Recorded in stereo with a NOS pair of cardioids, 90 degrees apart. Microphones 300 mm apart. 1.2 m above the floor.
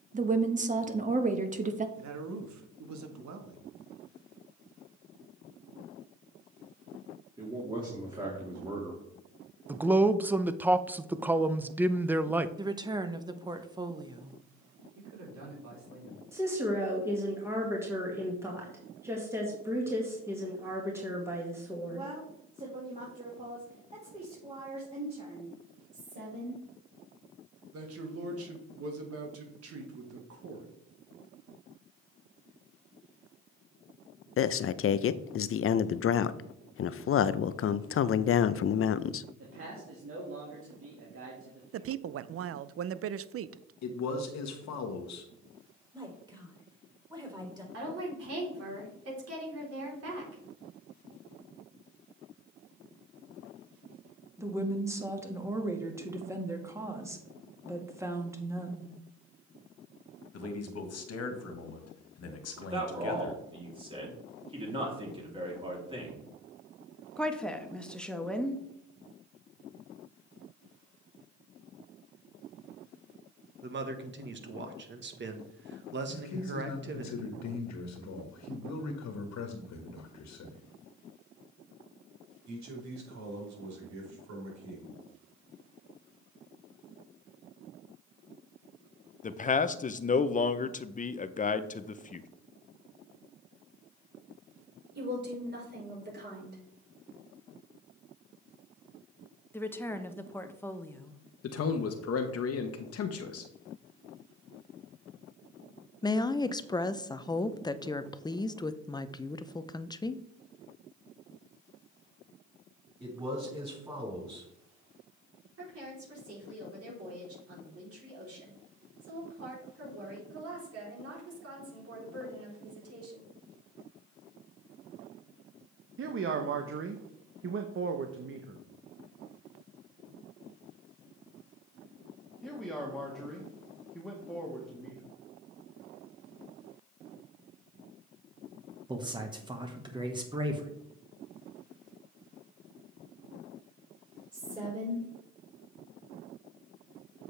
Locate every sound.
0.1 s a woman speaking: 25° right, 1.3 m
2.0 s a man speaking: 70° right, 1.5 m
7.4 s a man speaking: 15° right, 2 m
9.7 s a man speaking: 5° right, 0.6 m
12.6 s a woman speaking: 15° right, 0.9 m
14.9 s a man speaking: 65° right, 4 m
16.3 s a woman speaking: 10° right, 1.9 m
21.9 s a woman speaking: 20° right, 2.5 m
25.9 s a woman speaking: 50° right, 4.5 m
27.7 s a man speaking: 55° right, 1.7 m
34.4 s a man speaking: 45° left, 0.6 m
39.4 s a man speaking: 45° right, 2 m
41.7 s a woman speaking: 50° right, 0.5 m
43.8 s a man speaking: 70° left, 1.2 m
45.9 s a woman speaking: 15° right, 4 m
47.7 s a woman speaking: 55° right, 4 m
54.4 s a woman speaking: 10° right, 1.8 m
60.3 s a man speaking: 55° left, 1.8 m
62.6 s a man speaking: 20° right, 3 m
67.2 s a woman speaking: 5° left, 1.2 m
73.6 s a man speaking: 40° right, 1.4 m
76.1 s a man speaking: 65° left, 1.6 m
82.5 s a man speaking: 65° right, 4.5 m
89.2 s a man speaking: 25° left, 0.7 m
95.0 s a woman speaking: 35° right, 4.5 m
99.5 s a woman speaking: 5° left, 1.0 m
101.4 s a man speaking: 50° left, 1.0 m
106.0 s a woman speaking: 15° left, 0.6 m
113.0 s a man speaking: 10° right, 4.5 m
115.6 s a woman speaking: 50° right, 3.5 m
120.3 s a woman speaking: 50° right, 3.5 m
126.0 s a man speaking: 45° right, 0.9 m
132.4 s a man speaking: straight ahead, 1.6 m
138.9 s a man speaking: 15° right, 1.1 m
144.3 s a woman speaking: 15° right, 4 m